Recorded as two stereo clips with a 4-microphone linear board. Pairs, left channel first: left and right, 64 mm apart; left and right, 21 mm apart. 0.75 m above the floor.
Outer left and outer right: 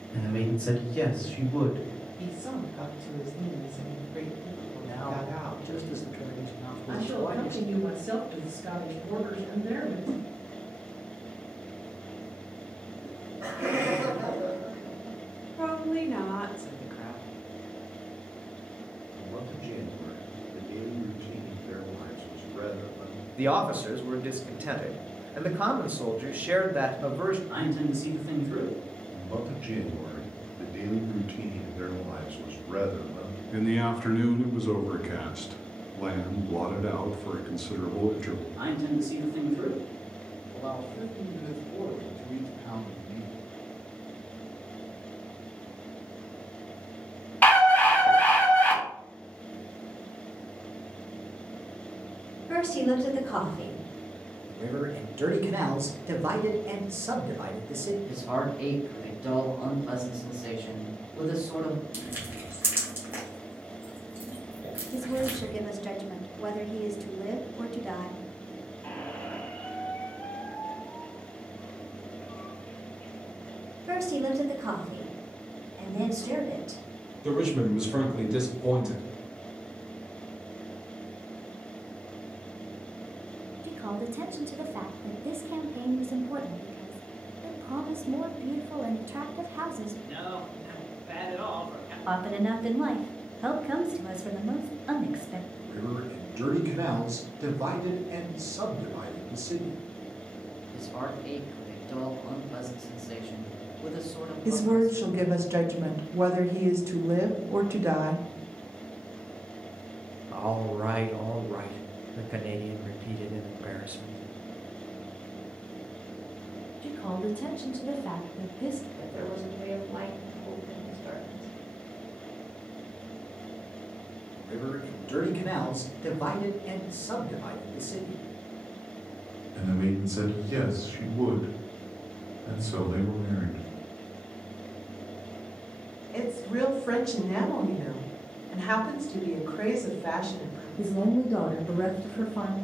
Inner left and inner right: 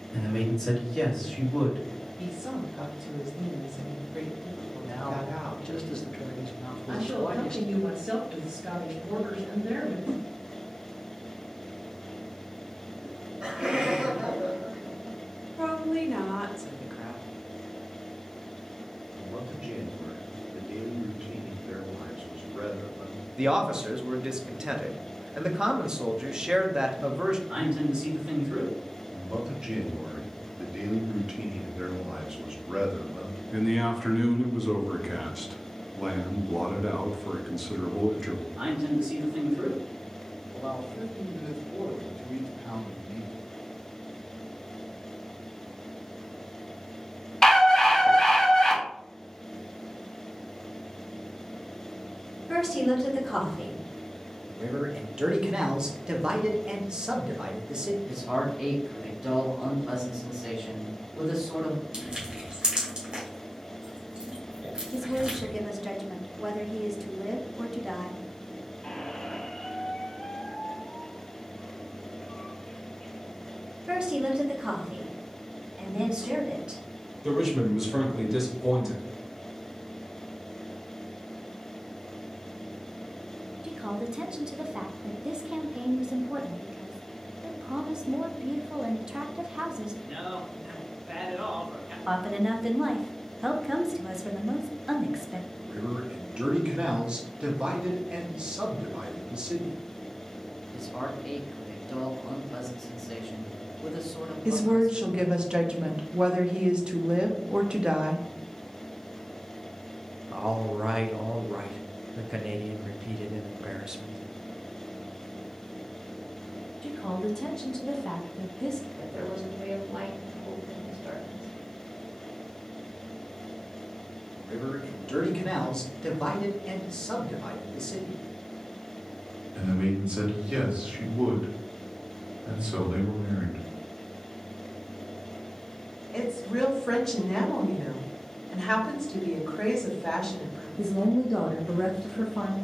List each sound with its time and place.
0.1 s a man speaking: 20° left (ahead or behind), 1.7 m
2.2 s a woman speaking: 15° right (ahead or behind), 1.0 m
4.8 s a man speaking: 40° left (ahead or behind), 0.7 m
6.9 s a woman speaking: 35° right (ahead or behind), 1.0 m
10.0 s a whoosh: 55° right (ahead or behind), 0.8 m
13.1 s laughter: 40° right (ahead or behind), 1.3 m
15.6 s a woman speaking: 20° left (ahead or behind), 0.7 m
19.1 s a man speaking: 50° right (ahead or behind), 1.4 m
23.4 s a man speaking: 25° right (ahead or behind), 0.6 m
27.5 s a man speaking: 50° right (ahead or behind), 1.5 m
29.1 s a man speaking: 25° right (ahead or behind), 0.9 m
33.5 s a man speaking: 5° left (ahead or behind), 0.7 m
38.6 s a man speaking: 60° right (ahead or behind), 1.2 m
40.5 s a man speaking: 30° left (ahead or behind), 1.9 m
47.4 s a scream: 25° left (ahead or behind), 1.2 m
52.5 s a woman speaking: 15° left (ahead or behind), 2 m
54.5 s a man speaking: 40° right (ahead or behind), 0.8 m
58.1 s a man speaking: 15° right (ahead or behind), 1.8 m
61.9 s crushing: 35° right (ahead or behind), 1.8 m
64.9 s a woman speaking: centre (ahead or behind), 0.7 m
68.8 s a squeak: 25° left (ahead or behind), 1.6 m
73.9 s a woman speaking: 50° right (ahead or behind), 1.0 m
77.2 s a man speaking: 10° right (ahead or behind), 1.3 m
83.6 s a woman speaking: 35° right (ahead or behind), 0.5 m
90.0 s a man speaking: 15° right (ahead or behind), 1.0 m
92.1 s a woman speaking: 15° right (ahead or behind), 0.6 m
95.6 s a man speaking: 50° right (ahead or behind), 0.9 m
100.7 s a man speaking: 10° left (ahead or behind), 0.8 m
104.5 s a woman speaking: 45° right (ahead or behind), 0.6 m
110.3 s a man speaking: 25° right (ahead or behind), 0.5 m
116.8 s a woman speaking: 25° left (ahead or behind), 0.8 m
119.0 s a woman speaking: 40° right (ahead or behind), 1.6 m
124.4 s a man speaking: 30° left (ahead or behind), 1.0 m
129.6 s a man speaking: 60° right (ahead or behind), 1.5 m
136.1 s a woman speaking: 10° left (ahead or behind), 1.4 m
140.8 s a woman speaking: 20° left (ahead or behind), 0.5 m